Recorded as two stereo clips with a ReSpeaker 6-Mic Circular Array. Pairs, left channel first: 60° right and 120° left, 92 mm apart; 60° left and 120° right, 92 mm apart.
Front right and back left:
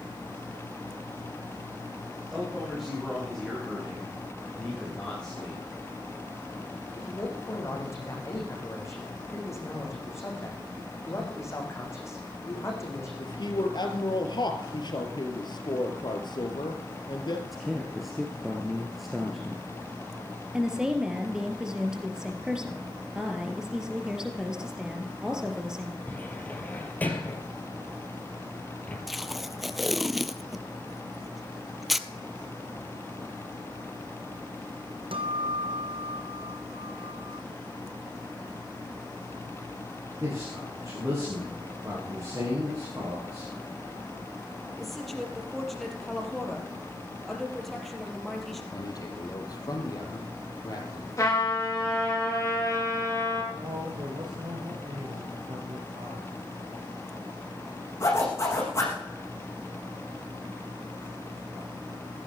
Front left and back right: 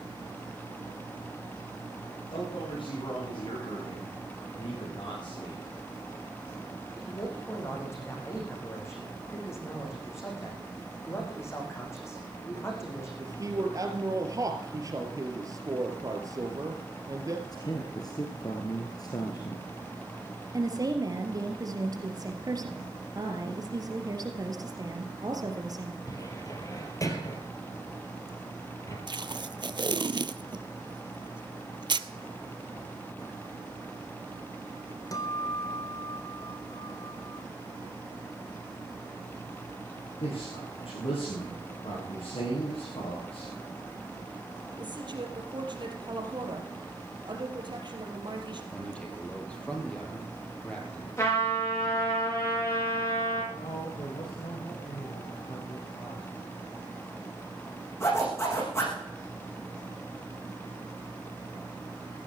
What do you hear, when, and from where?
2.3 s a man speaking: 40° left, 8 m; by 5.7 s 20° left, 8 m
7.0 s a man speaking: straight ahead, 6 m
13.2 s a man speaking: 75° right, 3 m
17.5 s a man speaking: 35° left, 2 m
20.5 s a woman speaking: 160° right, 2.5 m
26.1 s a cupboard door: 10° left, 2.5 m
29.1 s tape being pulled: 150° right, 0.7 m
35.1 s a guitar: 110° left, 1.3 m
40.2 s a man speaking: 60° left, 8.5 m
44.8 s a woman speaking: 145° right, 3.5 m
48.7 s a man speaking: 15° right, 3.5 m
51.2 s a trumpet: straight ahead, 8.5 m
53.5 s a man speaking: 90° left, 4 m
58.0 s a zipper: straight ahead, 8.5 m